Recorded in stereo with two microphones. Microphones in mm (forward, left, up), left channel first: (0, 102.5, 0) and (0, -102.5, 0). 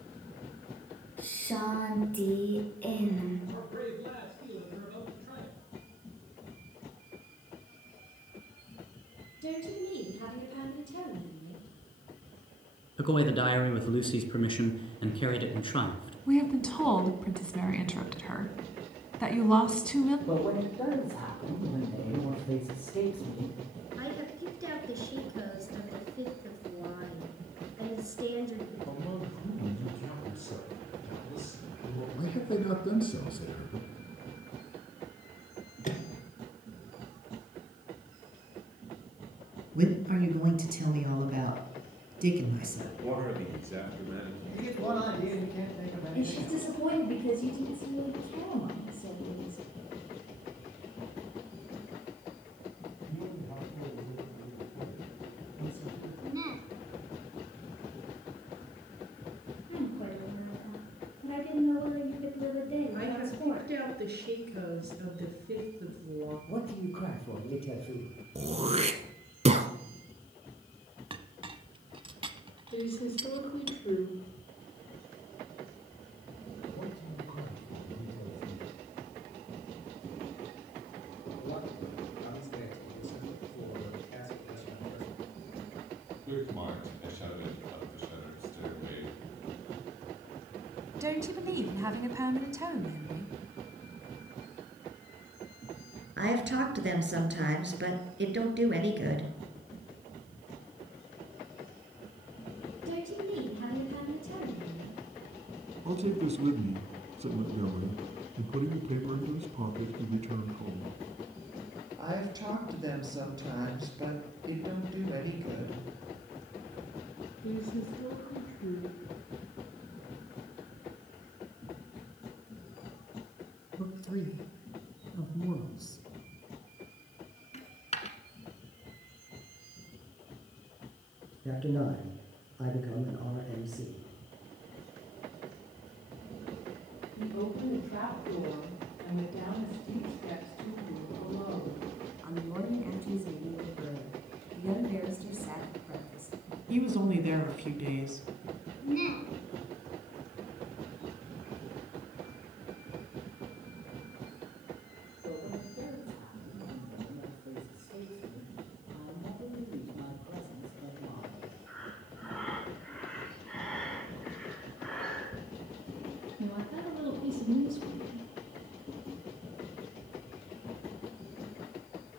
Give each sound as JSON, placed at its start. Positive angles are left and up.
{"t": 1.2, "sound": "a woman speaking", "side_deg": 10, "distance_m": 5.5}
{"t": 3.5, "sound": "a man speaking", "side_deg": -50, "distance_m": 2.5}
{"t": 9.4, "sound": "a woman speaking", "side_deg": 55, "distance_m": 6.5}
{"t": 13.0, "sound": "a man speaking", "side_deg": 25, "distance_m": 1.9}
{"t": 16.3, "sound": "a woman speaking", "side_deg": 5, "distance_m": 1.7}
{"t": 20.3, "sound": "a man speaking", "side_deg": 25, "distance_m": 7.0}
{"t": 24.0, "sound": "a woman speaking", "side_deg": -15, "distance_m": 3.0}
{"t": 28.9, "sound": "a man speaking", "side_deg": 35, "distance_m": 6.0}
{"t": 32.1, "sound": "a man speaking", "side_deg": 25, "distance_m": 2.0}
{"t": 35.8, "sound": "a microwave", "side_deg": 40, "distance_m": 1.8}
{"t": 39.8, "sound": "a man speaking", "side_deg": -45, "distance_m": 1.8}
{"t": 43.0, "sound": "a man speaking", "side_deg": -10, "distance_m": 4.0}
{"t": 44.5, "sound": "a man speaking", "side_deg": 15, "distance_m": 8.0}
{"t": 46.1, "sound": "a woman speaking", "side_deg": 40, "distance_m": 4.5}
{"t": 53.0, "sound": "a man speaking", "side_deg": 15, "distance_m": 8.5}
{"t": 56.2, "sound": "a woman speaking", "side_deg": -15, "distance_m": 1.6}
{"t": 59.7, "sound": "a woman speaking", "side_deg": 30, "distance_m": 4.0}
{"t": 62.9, "sound": "a woman speaking", "side_deg": -55, "distance_m": 3.5}
{"t": 66.5, "sound": "a man speaking", "side_deg": 30, "distance_m": 4.5}
{"t": 68.3, "sound": "throat clearing", "side_deg": -30, "distance_m": 1.0}
{"t": 71.1, "sound": "a clink", "side_deg": -25, "distance_m": 0.8}
{"t": 72.7, "sound": "a woman speaking", "side_deg": 25, "distance_m": 3.0}
{"t": 76.7, "sound": "a man speaking", "side_deg": 55, "distance_m": 8.0}
{"t": 81.4, "sound": "a man speaking", "side_deg": 60, "distance_m": 5.0}
{"t": 86.3, "sound": "a man speaking", "side_deg": -15, "distance_m": 6.0}
{"t": 91.0, "sound": "a woman speaking", "side_deg": -15, "distance_m": 1.4}
{"t": 96.2, "sound": "a woman speaking", "side_deg": -60, "distance_m": 3.0}
{"t": 102.8, "sound": "a woman speaking", "side_deg": -75, "distance_m": 5.0}
{"t": 105.8, "sound": "a man speaking", "side_deg": -35, "distance_m": 1.4}
{"t": 112.0, "sound": "a woman speaking", "side_deg": -20, "distance_m": 4.0}
{"t": 117.4, "sound": "a woman speaking", "side_deg": 65, "distance_m": 3.5}
{"t": 123.8, "sound": "a man speaking", "side_deg": 20, "distance_m": 2.0}
{"t": 127.5, "sound": "a dropped coin", "side_deg": 30, "distance_m": 1.2}
{"t": 131.4, "sound": "a man speaking", "side_deg": 0, "distance_m": 2.5}
{"t": 137.2, "sound": "a woman speaking", "side_deg": 70, "distance_m": 4.5}
{"t": 142.2, "sound": "a woman speaking", "side_deg": -10, "distance_m": 2.0}
{"t": 146.7, "sound": "a woman speaking", "side_deg": -40, "distance_m": 1.9}
{"t": 148.8, "sound": "a woman speaking", "side_deg": 40, "distance_m": 2.0}
{"t": 155.2, "sound": "a man speaking", "side_deg": -60, "distance_m": 6.0}
{"t": 161.7, "sound": "breathing", "side_deg": 5, "distance_m": 1.9}
{"t": 166.4, "sound": "a woman speaking", "side_deg": -65, "distance_m": 6.0}